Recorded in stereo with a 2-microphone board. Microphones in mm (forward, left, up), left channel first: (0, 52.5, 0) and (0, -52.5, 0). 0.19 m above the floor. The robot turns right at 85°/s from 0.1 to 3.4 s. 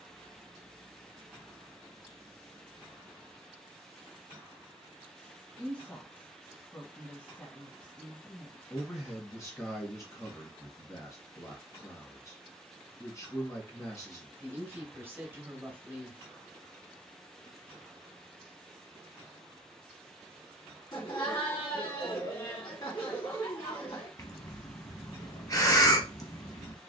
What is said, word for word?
Esau spoke those sentences in the field. Overhead the sky was covered with vast black clouds, which were like masses of... The innkeeper said to her roughly,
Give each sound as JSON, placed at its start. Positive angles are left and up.
{"t": 5.6, "sound": "a woman speaking", "side_deg": 15, "distance_m": 1.3}
{"t": 8.7, "sound": "a man speaking", "side_deg": 30, "distance_m": 1.8}
{"t": 14.4, "sound": "a woman speaking", "side_deg": -20, "distance_m": 1.6}
{"t": 20.9, "sound": "laughter", "side_deg": 45, "distance_m": 1.7}
{"t": 24.2, "sound": "breathing", "side_deg": 35, "distance_m": 0.8}